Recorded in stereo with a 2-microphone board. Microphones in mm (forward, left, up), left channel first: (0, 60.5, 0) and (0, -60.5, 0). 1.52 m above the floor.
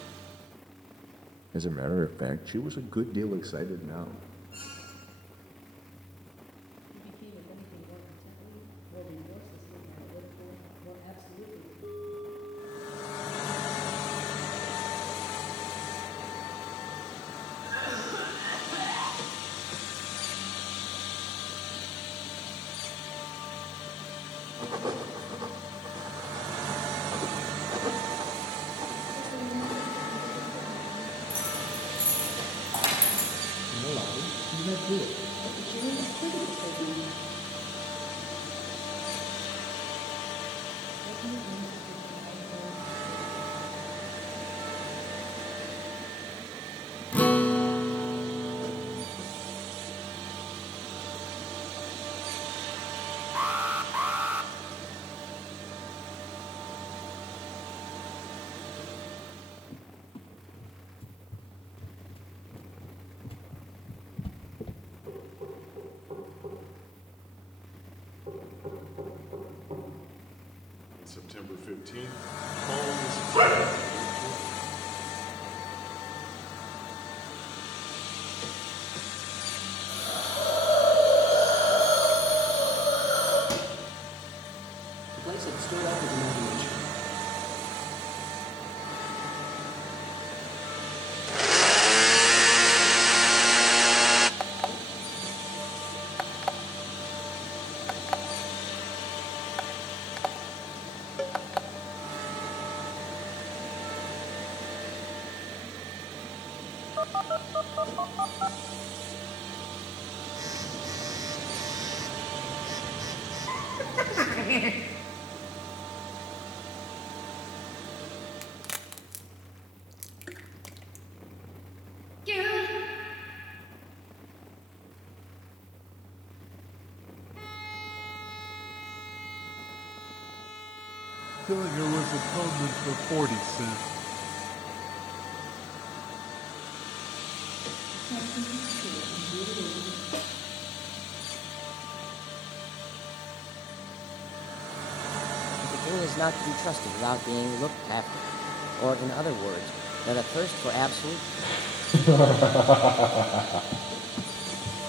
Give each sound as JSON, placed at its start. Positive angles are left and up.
{"t": 1.5, "sound": "a man speaking", "side_deg": -40, "distance_m": 0.5}
{"t": 4.5, "sound": "a squeak", "side_deg": -50, "distance_m": 3.5}
{"t": 6.9, "sound": "a man speaking", "side_deg": 70, "distance_m": 2.5}
{"t": 11.8, "sound": "a bell", "side_deg": -55, "distance_m": 4.0}
{"t": 17.6, "sound": "a cough", "side_deg": -30, "distance_m": 3.5}
{"t": 24.6, "sound": "writing", "side_deg": -35, "distance_m": 1.8}
{"t": 29.1, "sound": "a woman speaking", "side_deg": -55, "distance_m": 5.5}
{"t": 31.3, "sound": "keys jangling", "side_deg": -45, "distance_m": 7.0}
{"t": 33.7, "sound": "a man speaking", "side_deg": -25, "distance_m": 2.0}
{"t": 35.4, "sound": "a woman speaking", "side_deg": 45, "distance_m": 3.5}
{"t": 41.0, "sound": "a woman speaking", "side_deg": -85, "distance_m": 2.5}
{"t": 47.1, "sound": "a guitar", "side_deg": 10, "distance_m": 0.9}
{"t": 53.4, "sound": "an alarm", "side_deg": -15, "distance_m": 1.5}
{"t": 59.7, "sound": "a cupboard door", "side_deg": 50, "distance_m": 1.2}
{"t": 65.1, "sound": "knocking", "side_deg": -65, "distance_m": 5.5}
{"t": 71.0, "sound": "a man speaking", "side_deg": 5, "distance_m": 3.5}
{"t": 73.3, "sound": "a dog barking", "side_deg": -45, "distance_m": 3.5}
{"t": 79.9, "sound": "a hiss", "side_deg": 65, "distance_m": 9.0}
{"t": 83.5, "sound": "a microwave", "side_deg": 30, "distance_m": 2.5}
{"t": 85.2, "sound": "a man speaking", "side_deg": -45, "distance_m": 3.5}
{"t": 91.3, "sound": "a blender", "side_deg": 0, "distance_m": 0.5}
{"t": 94.4, "sound": "an alarm clock", "side_deg": 5, "distance_m": 0.7}
{"t": 101.2, "sound": "a cowbell", "side_deg": 5, "distance_m": 1.1}
{"t": 107.0, "sound": "a phone buzzing", "side_deg": -30, "distance_m": 0.6}
{"t": 113.5, "sound": "laughter", "side_deg": 20, "distance_m": 1.4}
{"t": 118.4, "sound": "a crack", "side_deg": 0, "distance_m": 1.4}
{"t": 122.3, "sound": "singing", "side_deg": 0, "distance_m": 4.5}
{"t": 127.3, "sound": "a violin", "side_deg": 5, "distance_m": 5.0}
{"t": 131.5, "sound": "a man speaking", "side_deg": -20, "distance_m": 0.6}
{"t": 137.9, "sound": "a woman speaking", "side_deg": 50, "distance_m": 3.5}
{"t": 140.1, "sound": "a snare drum", "side_deg": 85, "distance_m": 0.9}
{"t": 145.6, "sound": "a man speaking", "side_deg": 35, "distance_m": 0.5}
{"t": 151.4, "sound": "laughter", "side_deg": 50, "distance_m": 1.3}
{"t": 153.7, "sound": "a cupboard door", "side_deg": 15, "distance_m": 0.6}